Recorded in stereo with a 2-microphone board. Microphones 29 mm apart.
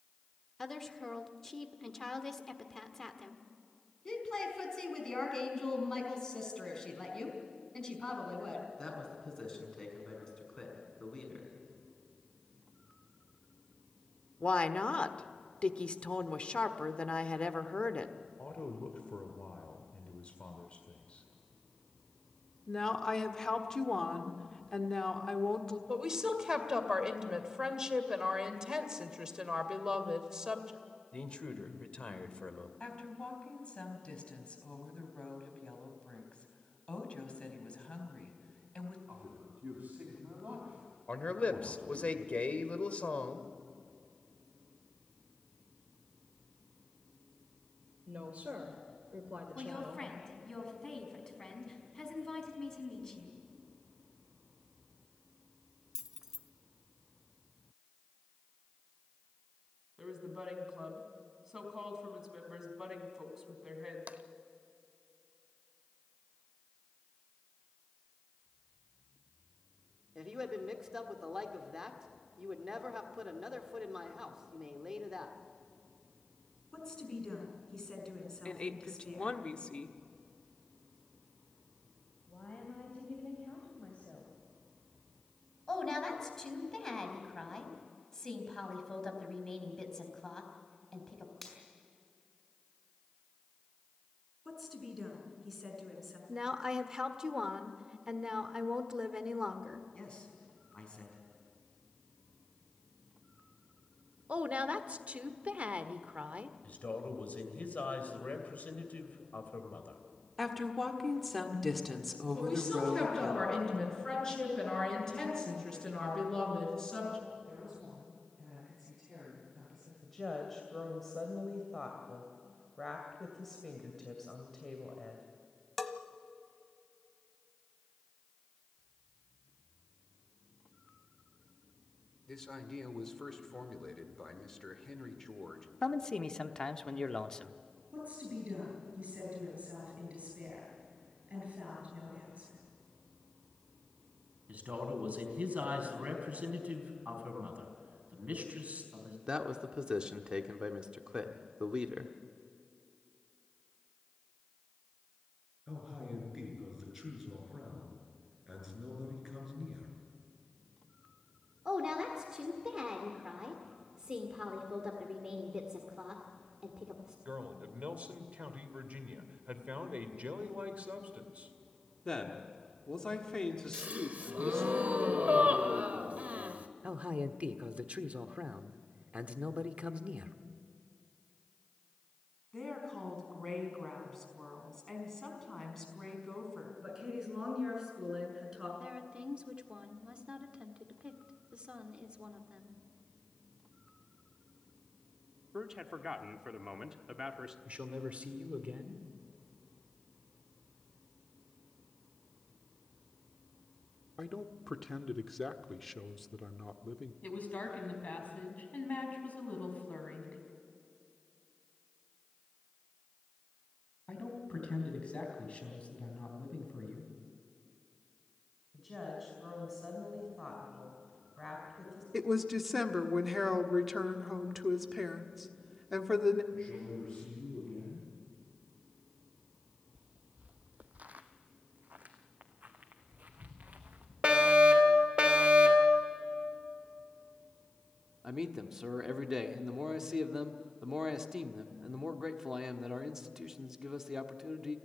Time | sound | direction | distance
0.6 | a woman speaking | 10° left (ahead or behind) | 1.5 m
4.0 | a woman speaking | 20° left (ahead or behind) | 4.5 m
8.8 | a man speaking | 30° left (ahead or behind) | 6 m
14.4 | a woman speaking | 40° left (ahead or behind) | 1.1 m
18.4 | a man speaking | 45° left (ahead or behind) | 1.8 m
22.7 | a woman speaking | 25° left (ahead or behind) | 1.5 m
25.9 | a woman speaking | 20° right (ahead or behind) | 2 m
31.1 | a man speaking | 45° left (ahead or behind) | 1.7 m
32.8 | a woman speaking | 40° left (ahead or behind) | 4 m
39.1 | a man speaking | 75° right (ahead or behind) | 4 m
41.1 | a man speaking | 55° left (ahead or behind) | 1.6 m
48.1 | a woman speaking | 55° right (ahead or behind) | 2.5 m
49.5 | a woman speaking | 30° left (ahead or behind) | 4.5 m
56.0 | keys jangling | 10° right (ahead or behind) | 1.7 m
60.0 | a woman speaking | 20° right (ahead or behind) | 4 m
64.1 | tapping | 70° right (ahead or behind) | 0.8 m
70.2 | a man speaking | 20° right (ahead or behind) | 1.6 m
76.7 | a woman speaking | 20° left (ahead or behind) | 5.5 m
78.5 | a woman speaking | 40° left (ahead or behind) | 1.2 m
82.3 | a woman speaking | 60° left (ahead or behind) | 3 m
85.7 | a woman speaking | 15° left (ahead or behind) | 3.5 m
91.4 | a finger snap | 15° left (ahead or behind) | 5.5 m
94.5 | a woman speaking | 5° right (ahead or behind) | 5.5 m
96.3 | a woman speaking | 25° right (ahead or behind) | 1.4 m
99.9 | a man speaking | 40° left (ahead or behind) | 5 m
104.3 | a woman speaking | 55° right (ahead or behind) | 1.2 m
106.6 | a man speaking | 65° left (ahead or behind) | 3 m
110.4 | a woman speaking | 5° left (ahead or behind) | 1.6 m
112.3 | a woman speaking | 20° left (ahead or behind) | 8 m
117.4 | a woman speaking | 5° right (ahead or behind) | 9.5 m
120.0 | a woman speaking | 5° left (ahead or behind) | 2.5 m
125.8 | a bell | 5° left (ahead or behind) | 1.1 m
132.3 | a man speaking | 15° left (ahead or behind) | 1.9 m
135.8 | a man speaking | 25° left (ahead or behind) | 1.0 m
137.9 | a woman speaking | 55° right (ahead or behind) | 10 m
144.5 | a man speaking | 60° right (ahead or behind) | 4 m
149.3 | a man speaking | 35° right (ahead or behind) | 1.1 m
155.7 | a man speaking | 15° right (ahead or behind) | 7.5 m
161.7 | a woman speaking | 30° right (ahead or behind) | 1.9 m
167.2 | a man speaking | 55° right (ahead or behind) | 2 m
172.1 | a man speaking | 25° left (ahead or behind) | 1.4 m
173.7 | a gasp | 70° right (ahead or behind) | 1.4 m
176.8 | a man speaking | 50° right (ahead or behind) | 1.1 m
182.5 | a woman speaking | 15° left (ahead or behind) | 5 m
186.8 | a woman speaking | 20° right (ahead or behind) | 6.5 m
188.8 | a woman speaking | 40° right (ahead or behind) | 1.7 m
195.5 | a man speaking | 20° right (ahead or behind) | 1.1 m
197.7 | a man speaking | 50° right (ahead or behind) | 2 m
204.2 | a man speaking | 5° left (ahead or behind) | 1.0 m
207.2 | a woman speaking | 60° left (ahead or behind) | 4 m
214.1 | a man speaking | 45° left (ahead or behind) | 3.5 m
218.7 | a woman speaking | 5° left (ahead or behind) | 5 m
222.1 | a woman speaking | 5° right (ahead or behind) | 1.3 m
226.5 | a man speaking | 40° left (ahead or behind) | 9 m
229.9 | footsteps | 50° right (ahead or behind) | 0.7 m
234.2 | a fire alarm | 40° right (ahead or behind) | 2.5 m
238.2 | a man speaking | 20° right (ahead or behind) | 1.3 m